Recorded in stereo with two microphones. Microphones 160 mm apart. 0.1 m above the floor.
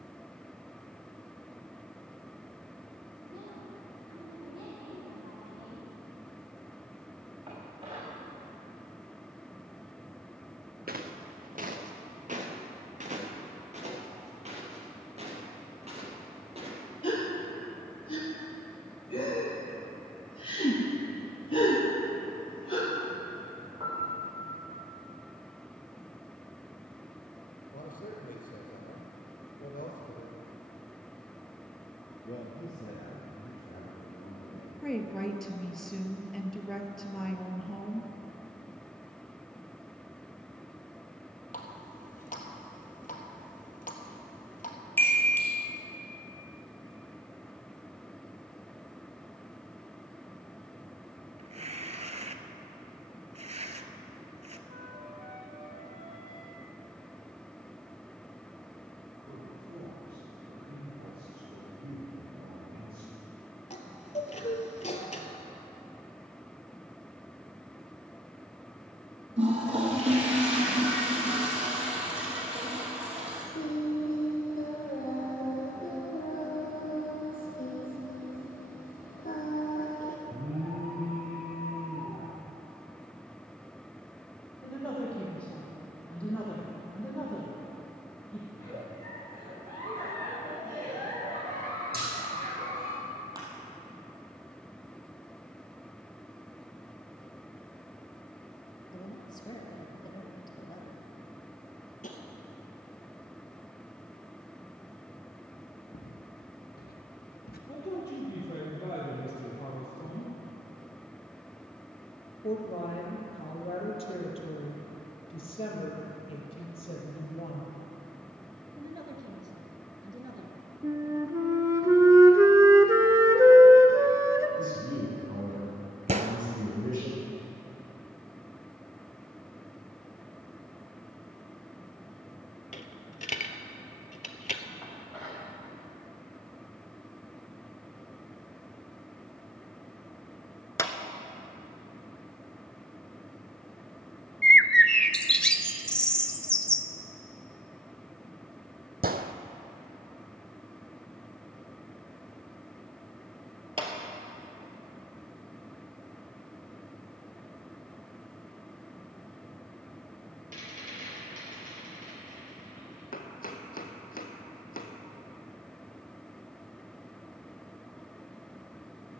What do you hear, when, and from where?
3.2 s a woman speaking: 30° right (ahead or behind), 5.5 m
7.5 s dishes clattering: 40° right (ahead or behind), 4.5 m
10.9 s footsteps: 70° right (ahead or behind), 1.3 m; by 16.8 s 40° right (ahead or behind), 5.5 m
17.0 s a gasp: 35° left (ahead or behind), 3 m
23.8 s a piano: 30° right (ahead or behind), 4 m
27.7 s a man speaking: 60° left (ahead or behind), 2.5 m
32.2 s a man speaking: 30° left (ahead or behind), 2 m
34.8 s a woman speaking: centre (ahead or behind), 1.7 m
41.5 s a running tap: 60° left (ahead or behind), 1.7 m
45.0 s a chime: 15° left (ahead or behind), 1.7 m
51.4 s tearing paper: 45° right (ahead or behind), 0.7 m
54.7 s a flute: 60° right (ahead or behind), 2.5 m
59.3 s a man speaking: 70° right (ahead or behind), 5.5 m
63.7 s a chime: 45° left (ahead or behind), 1.3 m
69.4 s a toilet flushing: 40° right (ahead or behind), 3.5 m
73.5 s singing: 60° left (ahead or behind), 2.5 m
80.3 s an alarm: 75° right (ahead or behind), 5.5 m
84.6 s a woman speaking: 10° left (ahead or behind), 4.5 m
88.5 s a giggle: 60° right (ahead or behind), 6 m
91.9 s a splash: 70° right (ahead or behind), 6 m
93.3 s crushing: 25° right (ahead or behind), 3 m
98.9 s a woman speaking: 30° left (ahead or behind), 1.8 m
102.0 s tapping: 55° left (ahead or behind), 2 m
105.9 s footsteps: 65° left (ahead or behind), 1.9 m; by 107.6 s 80° left, 1.7 m
107.7 s a man speaking: 25° left (ahead or behind), 3.5 m
112.4 s a woman speaking: 40° left (ahead or behind), 3 m
118.8 s a woman speaking: 25° right (ahead or behind), 1.7 m
120.8 s a flute: 20° right (ahead or behind), 0.9 m
124.6 s a man speaking: 55° right (ahead or behind), 5.5 m
126.1 s a gunshot: 50° right (ahead or behind), 0.7 m
132.7 s a dropped coin: 55° left (ahead or behind), 0.9 m
134.8 s dishes clattering: 10° left (ahead or behind), 6 m
140.8 s a clap: 20° left (ahead or behind), 0.8 m
144.4 s a bird: 5° left (ahead or behind), 0.6 m
149.0 s a gunshot: 75° right (ahead or behind), 0.6 m
153.8 s a clap: 35° right (ahead or behind), 1.8 m
160.5 s a rattle: 60° right (ahead or behind), 5.5 m
163.1 s chopping: 65° left (ahead or behind), 1.2 m